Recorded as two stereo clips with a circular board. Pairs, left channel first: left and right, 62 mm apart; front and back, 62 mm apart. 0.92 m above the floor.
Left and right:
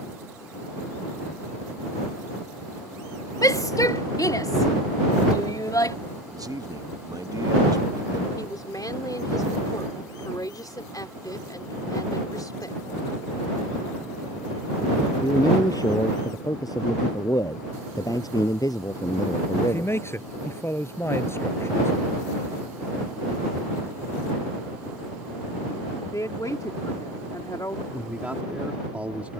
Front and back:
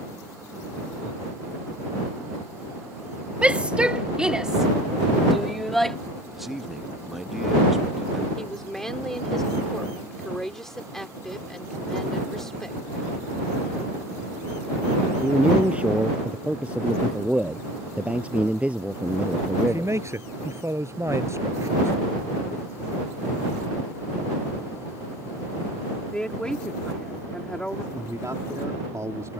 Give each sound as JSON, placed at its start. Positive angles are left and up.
{"t": 3.4, "sound": "a shout", "azimuth_deg": 110}
{"t": 6.3, "sound": "a man speaking", "azimuth_deg": -95}
{"t": 8.4, "sound": "a woman speaking", "azimuth_deg": 80}
{"t": 15.2, "sound": "a man speaking", "azimuth_deg": 110}
{"t": 19.7, "sound": "a man speaking", "azimuth_deg": 140}
{"t": 26.1, "sound": "a woman speaking", "azimuth_deg": 75}
{"t": 27.9, "sound": "a man speaking", "azimuth_deg": -155}